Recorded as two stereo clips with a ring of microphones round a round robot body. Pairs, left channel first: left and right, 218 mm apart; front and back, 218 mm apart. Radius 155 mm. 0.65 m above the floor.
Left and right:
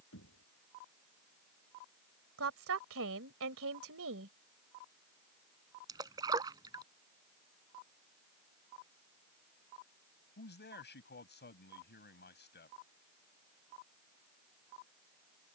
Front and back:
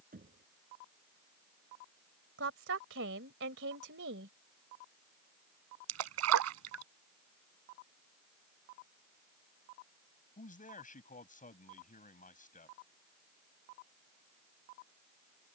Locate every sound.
0.1 s knocking: 135° left
2.4 s a woman speaking: 130° right
5.9 s a splash: 170° right
10.4 s a man speaking: 50° left